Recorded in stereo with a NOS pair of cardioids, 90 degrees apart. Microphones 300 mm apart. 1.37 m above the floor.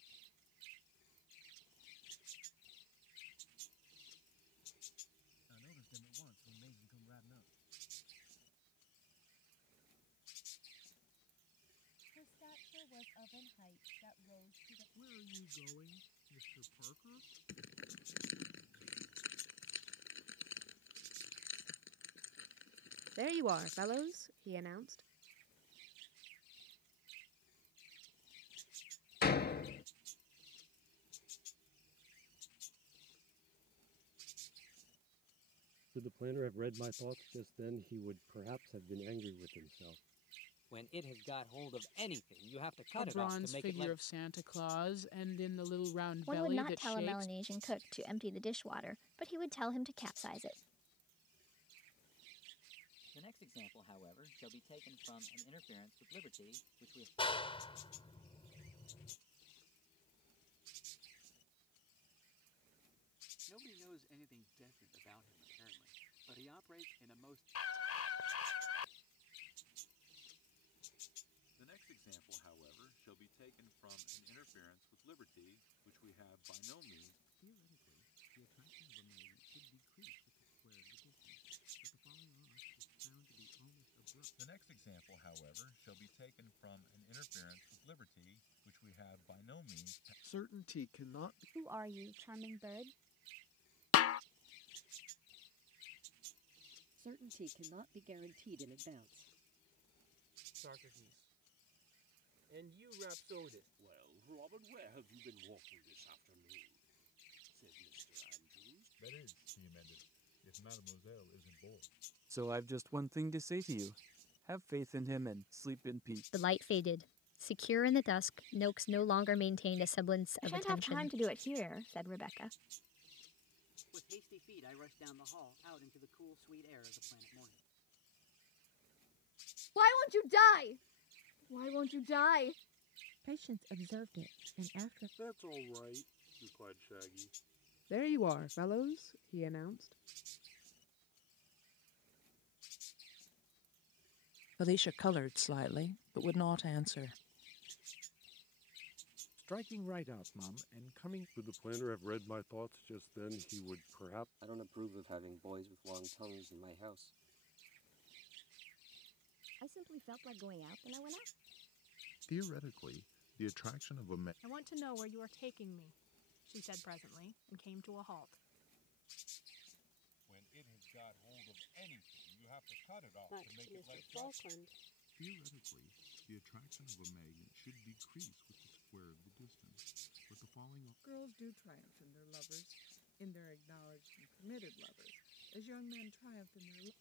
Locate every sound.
5.5 s a man speaking: 50° left
12.2 s a woman speaking: 25° left
14.9 s a man speaking: 45° left
17.5 s crushing: 40° left
23.2 s a woman speaking: 40° right
29.2 s a door slam: 30° left
36.0 s a man speaking: 30° right
40.7 s a man speaking: 20° left
43.0 s a woman speaking: 50° left
46.3 s a woman speaking: straight ahead
53.1 s a man speaking: 20° left
57.2 s a clap: 15° left
63.5 s a man speaking: straight ahead
67.5 s a scream: 50° left
71.6 s a man speaking: 55° left
77.4 s a man speaking: 45° left
84.4 s a man speaking: 35° left
90.2 s a man speaking: 45° left
91.5 s a woman speaking: 10° right
93.9 s a snare drum: 50° left
97.0 s a man speaking: 25° right
100.6 s a man speaking: 35° right
103.8 s a man speaking: 30° right
109.0 s a man speaking: 45° left
112.3 s a man speaking: 10° right
116.3 s a woman speaking: 40° left
120.4 s a woman speaking: 5° left
123.9 s a man speaking: 60° left
129.8 s a shout: 35° left
133.2 s a woman speaking: 35° right
135.2 s a man speaking: 5° left
137.9 s a woman speaking: 40° left
144.6 s a woman speaking: 40° left
149.4 s a man speaking: 5° left
151.4 s a man speaking: 5° left
154.4 s a man speaking: 20° right
159.6 s a woman speaking: 45° right
162.3 s a man speaking: 50° left
164.4 s a woman speaking: 60° left
170.3 s a man speaking: 25° left
173.3 s a woman speaking: 25° left
175.2 s a man speaking: 35° left
181.0 s a woman speaking: 35° left